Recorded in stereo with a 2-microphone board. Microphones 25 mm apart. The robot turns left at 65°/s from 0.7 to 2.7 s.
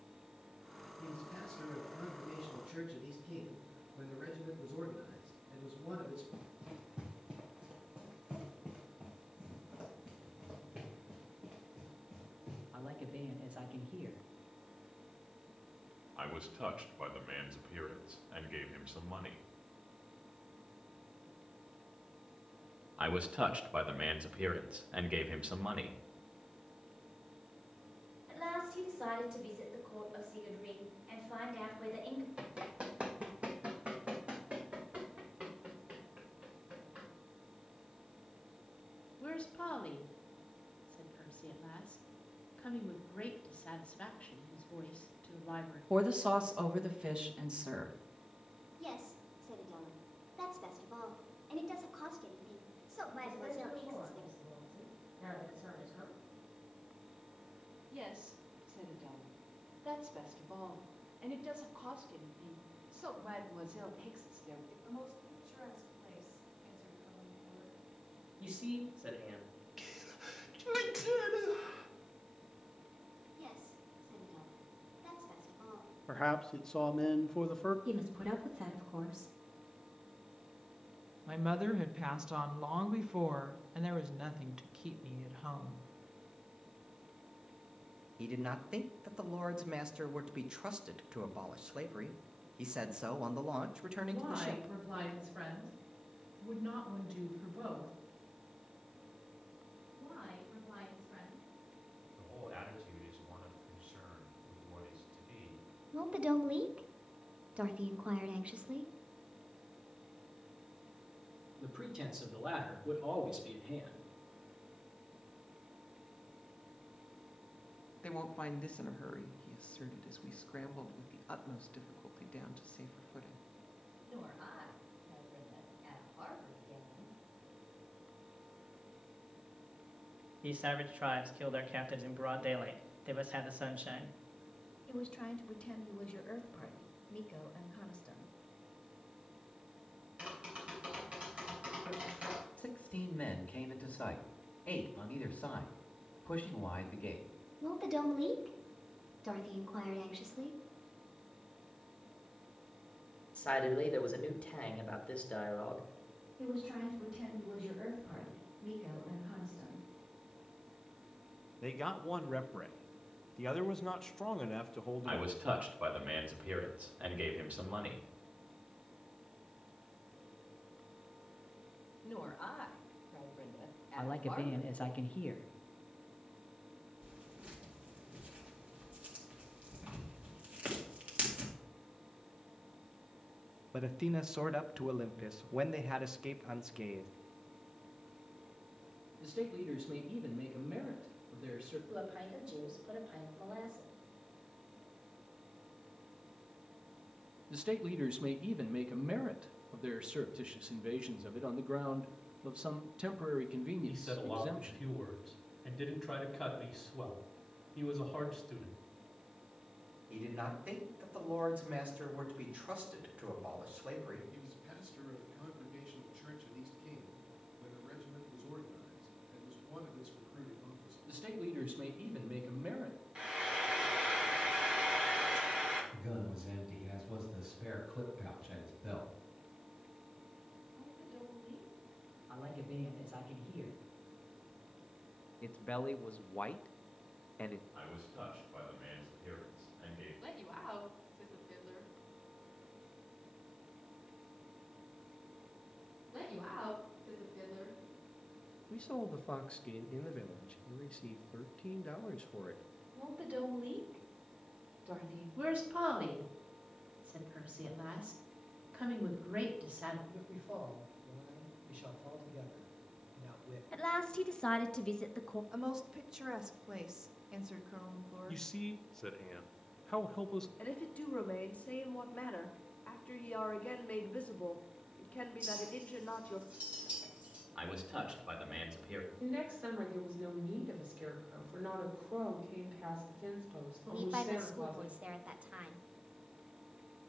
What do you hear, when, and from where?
1.0 s a man speaking: 80° left, 5.5 m; by 6.2 s 30° right, 5.5 m
6.3 s running footsteps: 40° right (ahead or behind), 1.7 m; by 12.6 s 50° right (ahead or behind), 5.5 m
12.7 s a man speaking: 55° right (ahead or behind), 1.3 m
16.2 s a man speaking: 45° right (ahead or behind), 1.2 m
23.0 s a man speaking: 50° right (ahead or behind), 0.9 m
28.3 s a woman speaking: 45° right (ahead or behind), 4 m
32.4 s running footsteps: 45° right (ahead or behind), 1.7 m; by 37.1 s 70° right (ahead or behind), 4 m
39.2 s a woman speaking: 50° left (ahead or behind), 1.5 m
45.9 s a woman speaking: 40° right (ahead or behind), 1.1 m
48.8 s a woman speaking: 10° right (ahead or behind), 2 m
53.2 s a woman speaking: 45° right (ahead or behind), 5 m
57.9 s a woman speaking: 50° right (ahead or behind), 1.8 m
64.8 s a woman speaking: 40° right (ahead or behind), 6 m
68.4 s a man speaking: 45° right (ahead or behind), 1.8 m
69.8 s a sneeze: 10° right (ahead or behind), 1.1 m
73.4 s a woman speaking: 50° right (ahead or behind), 3 m
76.1 s a man speaking: 25° left (ahead or behind), 0.6 m
77.8 s a woman speaking: 50° right (ahead or behind), 1.5 m
81.3 s a woman speaking: 25° right (ahead or behind), 0.6 m
88.2 s a man speaking: 35° right (ahead or behind), 0.7 m
94.1 s a woman speaking: 45° right (ahead or behind), 5 m
100.0 s a woman speaking: 50° right (ahead or behind), 4 m
102.2 s a man speaking: 60° right (ahead or behind), 2.5 m
105.9 s a woman speaking: 50° right (ahead or behind), 0.8 m
111.6 s a man speaking: 30° right (ahead or behind), 2.5 m
118.0 s a woman speaking: 55° left (ahead or behind), 0.8 m
124.0 s a woman speaking: 50° right (ahead or behind), 5 m
130.4 s a man speaking: 65° right (ahead or behind), 0.9 m
134.9 s a woman speaking: 45° left (ahead or behind), 1.0 m
140.2 s tapping: 55° right (ahead or behind), 3 m
142.6 s a man speaking: 80° left, 1.2 m
147.6 s a woman speaking: 15° right (ahead or behind), 1.9 m
153.3 s a man speaking: 55° left (ahead or behind), 1.4 m
156.4 s a woman speaking: 45° right (ahead or behind), 4 m
161.6 s a man speaking: 15° left (ahead or behind), 0.7 m
165.1 s a man speaking: 70° right (ahead or behind), 1.6 m
172.0 s a woman speaking: 45° left (ahead or behind), 1.3 m
174.0 s a man speaking: 60° left (ahead or behind), 0.7 m
177.0 s tearing paper: 70° right (ahead or behind), 2 m
183.7 s a man speaking: 20° right (ahead or behind), 0.5 m
189.2 s a man speaking: 55° right (ahead or behind), 1.6 m
191.9 s a woman speaking: 40° right (ahead or behind), 3 m
197.5 s a man speaking: 40° right (ahead or behind), 0.7 m
203.9 s a man speaking: centre (ahead or behind), 2.5 m
210.1 s a man speaking: 65° right (ahead or behind), 3 m
214.3 s a man speaking: 35° right (ahead or behind), 4 m
221.1 s a man speaking: 75° right (ahead or behind), 1.8 m
223.2 s frying: 50° right (ahead or behind), 1.7 m
225.9 s a man speaking: 25° right (ahead or behind), 5.5 m
230.7 s a woman speaking: 35° right (ahead or behind), 5 m
232.3 s a man speaking: 50° right (ahead or behind), 3.5 m
235.4 s a man speaking: 60° left (ahead or behind), 0.5 m
237.7 s a man speaking: 45° right (ahead or behind), 3.5 m
240.2 s a woman speaking: 10° right (ahead or behind), 2 m
246.1 s a woman speaking: 60° right (ahead or behind), 3 m
248.7 s a man speaking: 45° left (ahead or behind), 0.8 m
252.9 s a woman speaking: 75° right (ahead or behind), 2.5 m
255.4 s a woman speaking: 65° right (ahead or behind), 2.0 m
260.1 s a man speaking: 60° right (ahead or behind), 2.5 m
263.7 s a woman speaking: 35° left (ahead or behind), 0.8 m
265.5 s a woman speaking: 25° right (ahead or behind), 0.9 m
268.3 s a man speaking: 20° left (ahead or behind), 0.7 m
270.6 s a woman speaking: 65° left (ahead or behind), 1.2 m
275.4 s a clink: 80° right, 2 m
277.6 s a man speaking: 40° right (ahead or behind), 1.9 m
279.1 s a woman speaking: 70° right (ahead or behind), 3.5 m
283.9 s a woman speaking: 60° right (ahead or behind), 0.9 m